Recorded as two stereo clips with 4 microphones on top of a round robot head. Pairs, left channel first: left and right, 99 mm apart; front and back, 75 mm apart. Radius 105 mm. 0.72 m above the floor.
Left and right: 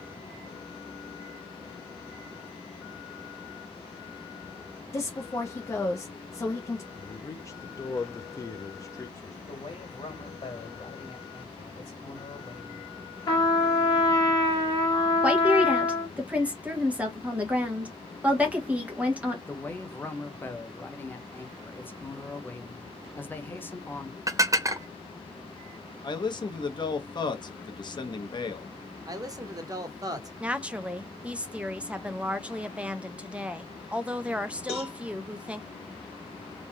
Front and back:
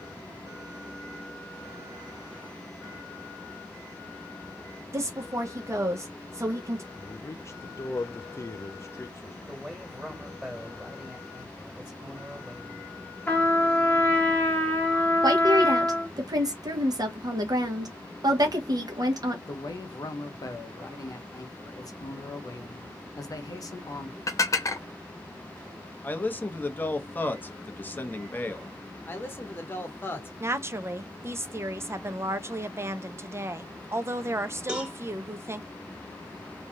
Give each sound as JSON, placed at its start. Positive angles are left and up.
{"t": 4.9, "sound": "a woman speaking", "azimuth_deg": 140, "distance_m": 0.8}
{"t": 6.9, "sound": "a man speaking", "azimuth_deg": 40, "distance_m": 0.6}
{"t": 9.5, "sound": "a man speaking", "azimuth_deg": 105, "distance_m": 1.9}
{"t": 13.3, "sound": "a trumpet", "azimuth_deg": 65, "distance_m": 1.4}
{"t": 15.2, "sound": "a woman speaking", "azimuth_deg": -165, "distance_m": 1.0}
{"t": 19.5, "sound": "a man speaking", "azimuth_deg": 25, "distance_m": 0.9}
{"t": 24.3, "sound": "dishes clattering", "azimuth_deg": -35, "distance_m": 0.5}
{"t": 26.0, "sound": "a man speaking", "azimuth_deg": 60, "distance_m": 0.9}
{"t": 29.1, "sound": "a man speaking", "azimuth_deg": -50, "distance_m": 0.8}
{"t": 30.4, "sound": "a woman speaking", "azimuth_deg": -160, "distance_m": 0.6}
{"t": 34.7, "sound": "a cowbell", "azimuth_deg": 100, "distance_m": 1.4}